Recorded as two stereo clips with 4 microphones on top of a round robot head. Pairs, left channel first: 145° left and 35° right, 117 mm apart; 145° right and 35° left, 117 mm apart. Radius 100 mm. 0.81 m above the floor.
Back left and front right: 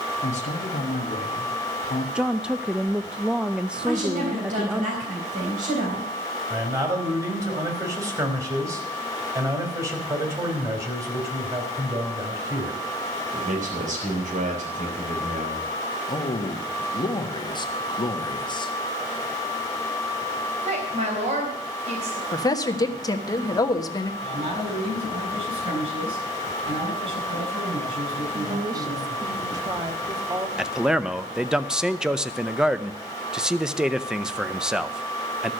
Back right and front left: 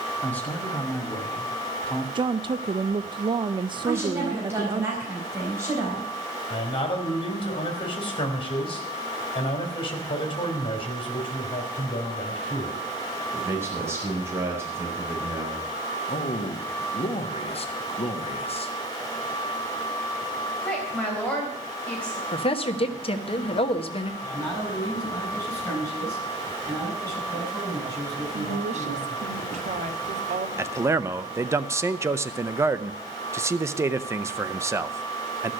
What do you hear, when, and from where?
0.2 s a man speaking: 140° left, 1.7 m
2.1 s a woman speaking: 40° left, 0.5 m
3.9 s a woman speaking: 35° right, 4 m
6.5 s a man speaking: 100° right, 3 m
13.3 s a man speaking: 35° right, 4 m
16.1 s a man speaking: 170° right, 1.5 m
20.6 s a woman speaking: 65° right, 3.5 m
22.3 s a woman speaking: 165° right, 1.3 m
24.2 s a man speaking: 75° right, 7.5 m
28.3 s a woman speaking: 20° left, 1.4 m
30.6 s a man speaking: 40° left, 0.8 m